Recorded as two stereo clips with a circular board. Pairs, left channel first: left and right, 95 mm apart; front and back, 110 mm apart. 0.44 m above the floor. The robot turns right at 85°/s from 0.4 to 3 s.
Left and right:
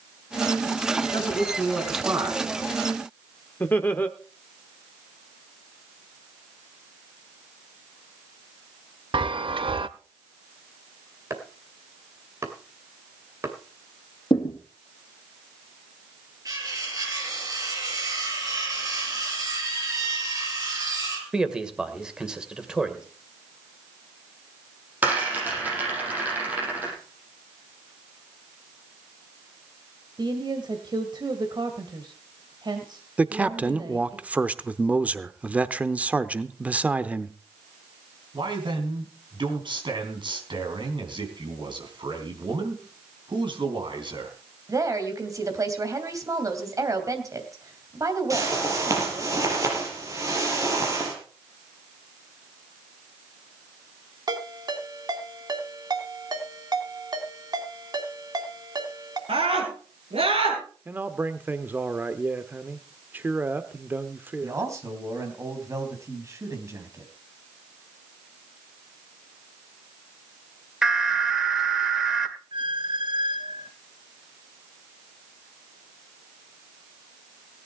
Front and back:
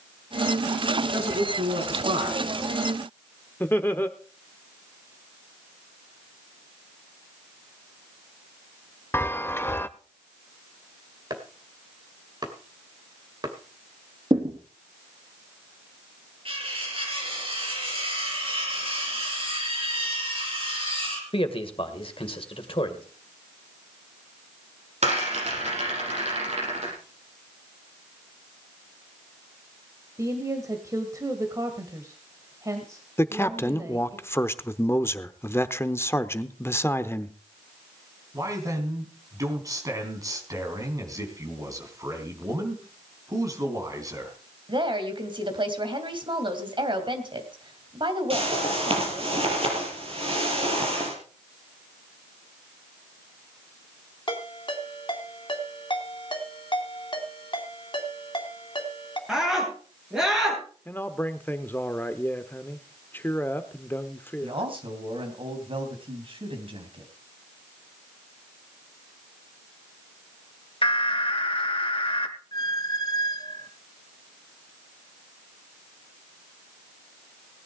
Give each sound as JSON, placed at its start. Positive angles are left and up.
{"t": 1.0, "sound": "a man speaking", "azimuth_deg": 105, "distance_m": 5.5}
{"t": 3.6, "sound": "laughter", "azimuth_deg": 45, "distance_m": 0.8}
{"t": 9.1, "sound": "a chime", "azimuth_deg": -70, "distance_m": 0.6}
{"t": 11.3, "sound": "chopping", "azimuth_deg": -140, "distance_m": 2.5}
{"t": 14.3, "sound": "a thud", "azimuth_deg": 130, "distance_m": 2.5}
{"t": 16.4, "sound": "cutlery clinking", "azimuth_deg": -140, "distance_m": 6.0}
{"t": 21.3, "sound": "a man speaking", "azimuth_deg": -10, "distance_m": 2.0}
{"t": 25.0, "sound": "a rattle", "azimuth_deg": -160, "distance_m": 6.5}
{"t": 30.2, "sound": "a woman speaking", "azimuth_deg": -120, "distance_m": 1.7}
{"t": 33.2, "sound": "a man speaking", "azimuth_deg": -35, "distance_m": 0.8}
{"t": 38.3, "sound": "a man speaking", "azimuth_deg": -120, "distance_m": 3.5}
{"t": 44.7, "sound": "a woman speaking", "azimuth_deg": -140, "distance_m": 2.5}
{"t": 48.3, "sound": "a whoosh", "azimuth_deg": -145, "distance_m": 6.0}
{"t": 54.3, "sound": "a ringtone", "azimuth_deg": -45, "distance_m": 3.0}
{"t": 59.3, "sound": "a scream", "azimuth_deg": -95, "distance_m": 7.0}
{"t": 60.9, "sound": "a man speaking", "azimuth_deg": -50, "distance_m": 0.9}
{"t": 64.4, "sound": "a man speaking", "azimuth_deg": -145, "distance_m": 3.5}
{"t": 70.8, "sound": "an alarm", "azimuth_deg": -5, "distance_m": 1.9}
{"t": 72.5, "sound": "a squeak", "azimuth_deg": -55, "distance_m": 0.7}